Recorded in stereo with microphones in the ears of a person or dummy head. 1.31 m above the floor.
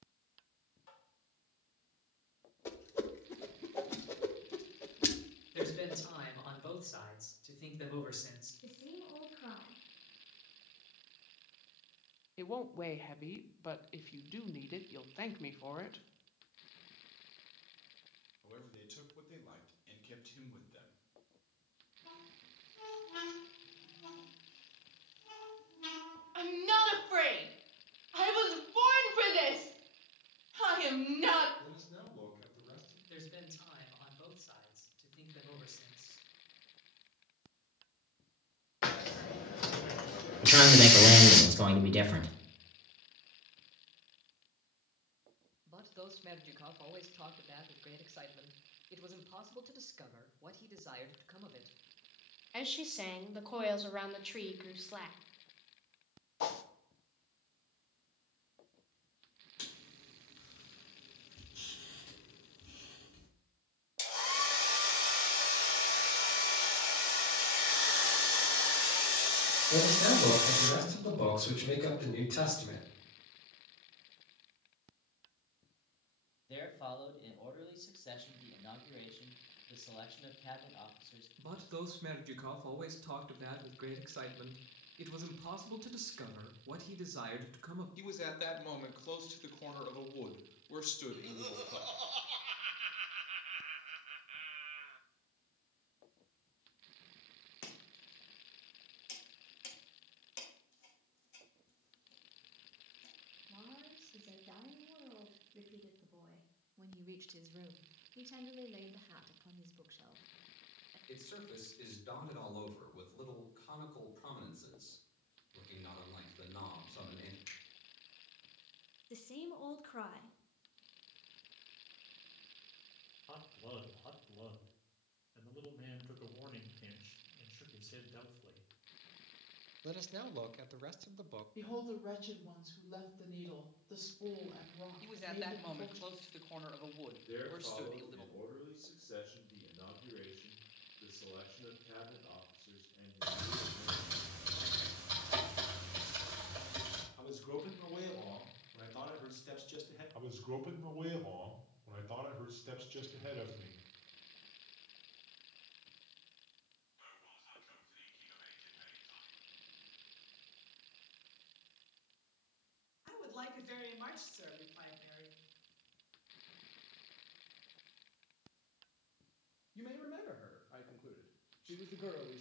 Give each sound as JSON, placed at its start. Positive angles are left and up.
{"t": 0.9, "sound": "tapping", "side_deg": 80, "distance_m": 4.0}
{"t": 2.6, "sound": "a whoosh", "side_deg": 15, "distance_m": 0.8}
{"t": 5.5, "sound": "a man speaking", "side_deg": 60, "distance_m": 2.5}
{"t": 8.6, "sound": "a woman speaking", "side_deg": 55, "distance_m": 1.6}
{"t": 12.4, "sound": "a woman speaking", "side_deg": 15, "distance_m": 0.6}
{"t": 18.4, "sound": "a man speaking", "side_deg": 40, "distance_m": 1.7}
{"t": 22.1, "sound": "a squeak", "side_deg": 55, "distance_m": 2.0}
{"t": 26.4, "sound": "a shout", "side_deg": -40, "distance_m": 1.1}
{"t": 31.6, "sound": "a man speaking", "side_deg": 65, "distance_m": 4.0}
{"t": 33.1, "sound": "a man speaking", "side_deg": 80, "distance_m": 3.0}
{"t": 38.8, "sound": "a hiss", "side_deg": 45, "distance_m": 0.5}
{"t": 40.4, "sound": "a man speaking", "side_deg": -10, "distance_m": 1.3}
{"t": 45.7, "sound": "a man speaking", "side_deg": -20, "distance_m": 0.9}
{"t": 52.5, "sound": "a woman speaking", "side_deg": -5, "distance_m": 1.0}
{"t": 56.4, "sound": "a whoosh", "side_deg": 65, "distance_m": 0.7}
{"t": 59.6, "sound": "writing", "side_deg": 65, "distance_m": 4.5}
{"t": 64.0, "sound": "a hair dryer", "side_deg": 80, "distance_m": 3.5}
{"t": 69.7, "sound": "a man speaking", "side_deg": 65, "distance_m": 4.5}
{"t": 76.5, "sound": "a man speaking", "side_deg": 30, "distance_m": 1.6}
{"t": 81.4, "sound": "a man speaking", "side_deg": -65, "distance_m": 0.8}
{"t": 88.0, "sound": "a man speaking", "side_deg": 50, "distance_m": 1.3}
{"t": 91.1, "sound": "laughter", "side_deg": -35, "distance_m": 0.7}
{"t": 97.6, "sound": "chopping", "side_deg": 60, "distance_m": 1.5}
{"t": 103.5, "sound": "a woman speaking", "side_deg": -5, "distance_m": 1.7}
{"t": 106.8, "sound": "a woman speaking", "side_deg": -15, "distance_m": 1.0}
{"t": 111.1, "sound": "a man speaking", "side_deg": 50, "distance_m": 3.0}
{"t": 117.5, "sound": "a finger snap", "side_deg": 80, "distance_m": 2.0}
{"t": 119.1, "sound": "a woman speaking", "side_deg": 40, "distance_m": 0.8}
{"t": 123.3, "sound": "a man speaking", "side_deg": 20, "distance_m": 1.7}
{"t": 129.8, "sound": "a man speaking", "side_deg": -55, "distance_m": 0.5}
{"t": 131.6, "sound": "a woman speaking", "side_deg": 20, "distance_m": 1.9}
{"t": 135.0, "sound": "a man speaking", "side_deg": 0, "distance_m": 1.0}
{"t": 137.3, "sound": "a man speaking", "side_deg": 70, "distance_m": 3.0}
{"t": 143.2, "sound": "a bird", "side_deg": -25, "distance_m": 2.5}
{"t": 147.2, "sound": "a man speaking", "side_deg": 70, "distance_m": 2.0}
{"t": 150.1, "sound": "a man speaking", "side_deg": -30, "distance_m": 1.7}
{"t": 157.0, "sound": "whispering", "side_deg": 30, "distance_m": 2.5}
{"t": 163.1, "sound": "a woman speaking", "side_deg": 80, "distance_m": 3.5}
{"t": 169.8, "sound": "a man speaking", "side_deg": 30, "distance_m": 0.8}